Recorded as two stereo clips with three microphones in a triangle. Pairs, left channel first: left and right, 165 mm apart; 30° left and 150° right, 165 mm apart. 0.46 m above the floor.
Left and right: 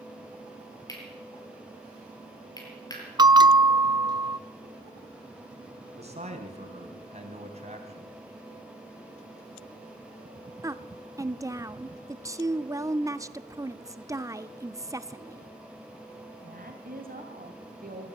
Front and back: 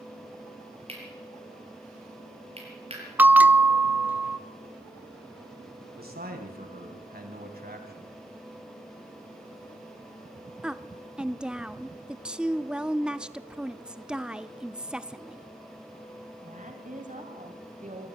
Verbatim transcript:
Society for her had no attraction. Up and down, the two well-matched opponents died incessantly. That is all. The old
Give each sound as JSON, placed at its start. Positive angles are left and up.
{"t": 0.9, "sound": "cutlery clinking", "azimuth_deg": 160, "distance_m": 6.0}
{"t": 3.2, "sound": "a bell", "azimuth_deg": -80, "distance_m": 0.5}
{"t": 6.0, "sound": "a man speaking", "azimuth_deg": -135, "distance_m": 3.5}
{"t": 10.6, "sound": "a woman speaking", "azimuth_deg": -75, "distance_m": 0.7}
{"t": 16.4, "sound": "a woman speaking", "azimuth_deg": -115, "distance_m": 2.5}